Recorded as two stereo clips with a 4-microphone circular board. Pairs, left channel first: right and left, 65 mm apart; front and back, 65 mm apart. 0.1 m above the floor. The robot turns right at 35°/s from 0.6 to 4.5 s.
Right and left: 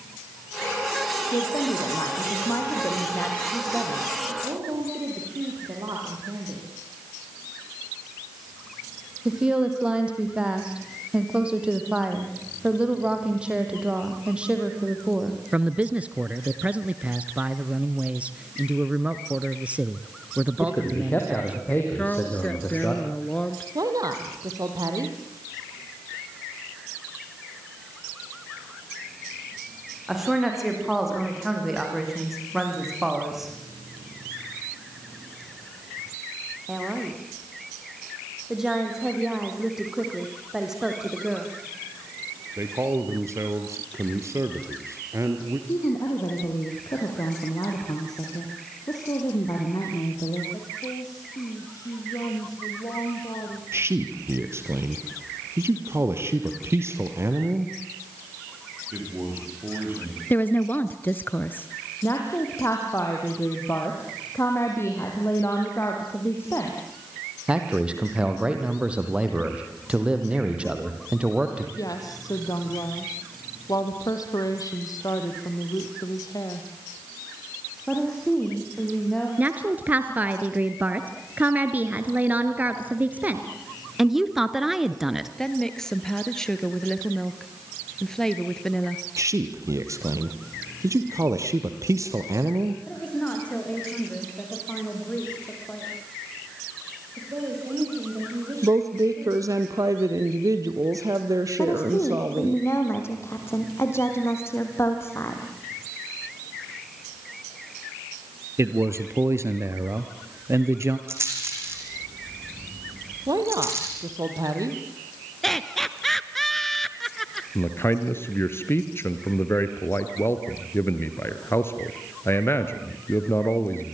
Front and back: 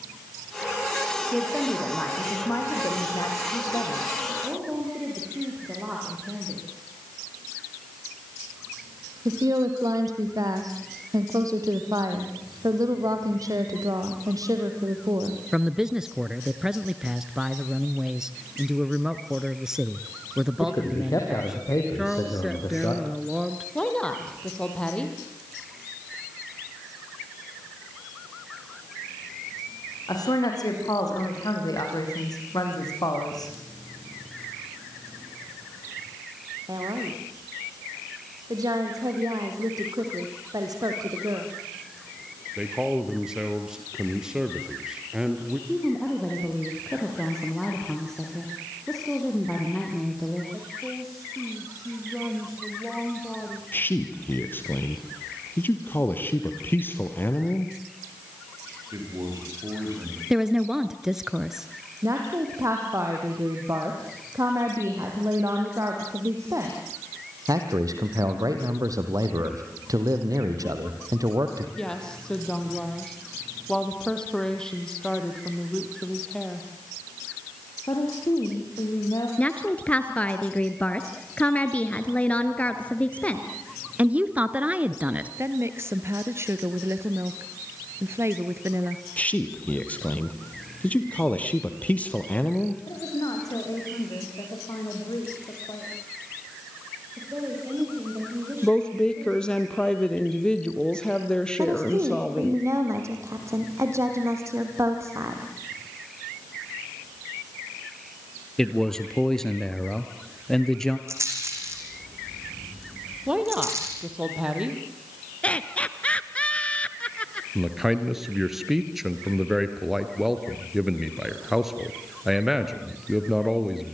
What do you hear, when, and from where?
1.3 s a woman speaking: 90° right, 6 m; by 4.1 s 5° left, 6 m
4.3 s a woman speaking: 105° left, 7 m; by 6.7 s 115° left, 7 m
9.2 s a woman speaking: 165° left, 3.5 m
15.5 s a man speaking: 115° left, 1.1 m
20.6 s a man speaking: 30° right, 3.5 m
21.9 s a woman speaking: 100° right, 1.2 m
23.8 s a woman speaking: 75° left, 4 m
30.1 s a woman speaking: 5° left, 7 m
36.7 s a woman speaking: 170° left, 5 m
42.6 s a man speaking: 105° left, 2.5 m
45.7 s a woman speaking: 85° right, 4.5 m
50.5 s a woman speaking: 85° right, 4.5 m
53.7 s a man speaking: 50° left, 2 m
58.9 s a man speaking: 145° left, 9.5 m
60.3 s a woman speaking: 100° right, 1.2 m
62.0 s a woman speaking: 140° right, 4 m
67.5 s a man speaking: 160° left, 3.5 m
71.8 s a woman speaking: 80° right, 3.5 m
77.9 s a woman speaking: 10° right, 5 m
79.4 s a woman speaking: 50° left, 1.6 m
84.0 s a woman speaking: 165° left, 1.2 m
85.4 s a woman speaking: 170° right, 1.6 m
89.2 s a man speaking: 65° left, 2.5 m
92.9 s a woman speaking: 20° right, 7.5 m
97.2 s a woman speaking: 125° left, 8.5 m
98.6 s a woman speaking: 75° left, 2.5 m
101.6 s a woman speaking: 140° right, 4.5 m
108.6 s a man speaking: 80° left, 1.7 m
111.1 s a rattle: 135° left, 5 m
113.3 s a woman speaking: 105° left, 3.5 m
115.4 s laughter: 15° right, 1.1 m
117.5 s a man speaking: 95° right, 1.9 m